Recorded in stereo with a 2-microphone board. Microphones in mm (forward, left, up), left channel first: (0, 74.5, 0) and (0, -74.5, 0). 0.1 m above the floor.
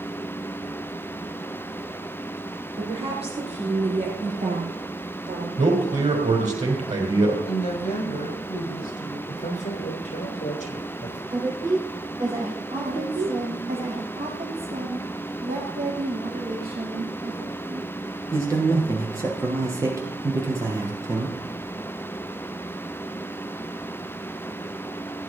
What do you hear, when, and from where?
2.8 s a woman speaking: 35° right (ahead or behind), 4.5 m; by 5.5 s 60° right (ahead or behind), 5.5 m
5.6 s a man speaking: 50° right (ahead or behind), 4 m
7.5 s a woman speaking: 55° left (ahead or behind), 5.5 m
9.3 s a man speaking: 55° left (ahead or behind), 3.5 m
11.3 s a woman speaking: 30° right (ahead or behind), 6 m
12.8 s a woman speaking: 65° right (ahead or behind), 3.5 m
18.3 s a man speaking: 20° right (ahead or behind), 3.5 m